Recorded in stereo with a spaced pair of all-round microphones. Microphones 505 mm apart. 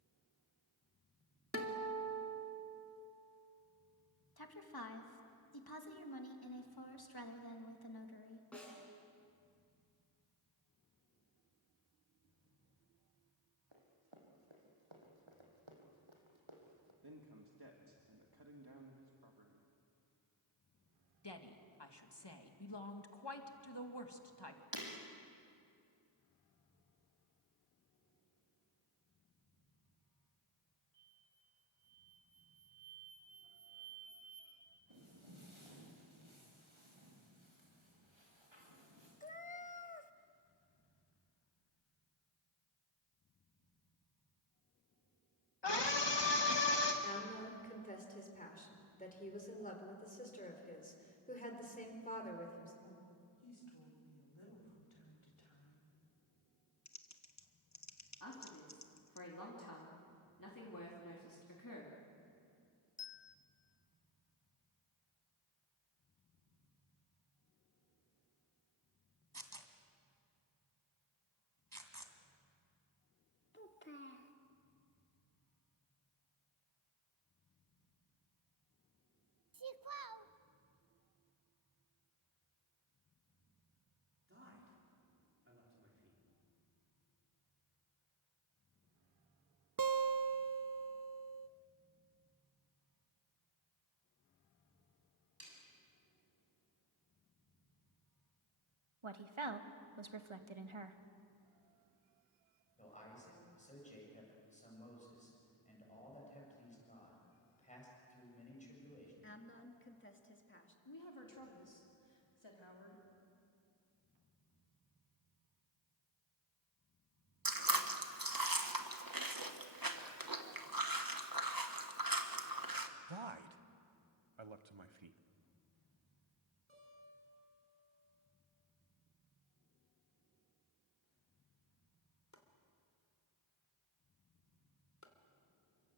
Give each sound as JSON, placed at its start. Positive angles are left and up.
{"t": 1.5, "sound": "a guitar", "side_deg": -25, "distance_m": 2.5}
{"t": 4.4, "sound": "a woman speaking", "side_deg": 50, "distance_m": 2.5}
{"t": 8.5, "sound": "a snare drum", "side_deg": 5, "distance_m": 8.5}
{"t": 13.7, "sound": "running footsteps", "side_deg": -60, "distance_m": 5.0}
{"t": 17.0, "sound": "a man speaking", "side_deg": -50, "distance_m": 1.9}
{"t": 21.2, "sound": "a woman speaking", "side_deg": 55, "distance_m": 2.0}
{"t": 24.7, "sound": "breaking glass", "side_deg": -60, "distance_m": 5.5}
{"t": 30.9, "sound": "an explosion", "side_deg": 45, "distance_m": 7.5}
{"t": 34.9, "sound": "footsteps", "side_deg": -80, "distance_m": 10.0}
{"t": 39.2, "sound": "a cat meowing", "side_deg": 15, "distance_m": 0.8}
{"t": 45.6, "sound": "a scream", "side_deg": 60, "distance_m": 1.4}
{"t": 47.0, "sound": "a woman speaking", "side_deg": 15, "distance_m": 4.0}
{"t": 52.8, "sound": "a woman speaking", "side_deg": 90, "distance_m": 4.0}
{"t": 56.9, "sound": "typing on a keyboard", "side_deg": 35, "distance_m": 1.3}
{"t": 58.2, "sound": "a woman speaking", "side_deg": 45, "distance_m": 3.0}
{"t": 63.0, "sound": "a bell", "side_deg": 25, "distance_m": 1.1}
{"t": 69.3, "sound": "tearing paper", "side_deg": -40, "distance_m": 2.0}
{"t": 73.5, "sound": "a child speaking", "side_deg": 25, "distance_m": 1.8}
{"t": 79.5, "sound": "a child speaking", "side_deg": -45, "distance_m": 0.7}
{"t": 84.3, "sound": "a man speaking", "side_deg": -25, "distance_m": 4.5}
{"t": 89.8, "sound": "a guitar", "side_deg": -45, "distance_m": 0.7}
{"t": 95.4, "sound": "a snare drum", "side_deg": -30, "distance_m": 8.0}
{"t": 99.0, "sound": "a woman speaking", "side_deg": -80, "distance_m": 1.6}
{"t": 102.8, "sound": "a man speaking", "side_deg": 15, "distance_m": 8.0}
{"t": 109.2, "sound": "a woman speaking", "side_deg": 25, "distance_m": 2.5}
{"t": 110.8, "sound": "a woman speaking", "side_deg": 65, "distance_m": 3.0}
{"t": 117.5, "sound": "chewing", "side_deg": -45, "distance_m": 1.5}
{"t": 123.1, "sound": "a man speaking", "side_deg": -70, "distance_m": 1.0}
{"t": 126.7, "sound": "a guitar", "side_deg": -85, "distance_m": 7.5}
{"t": 132.3, "sound": "chopping", "side_deg": 35, "distance_m": 3.0}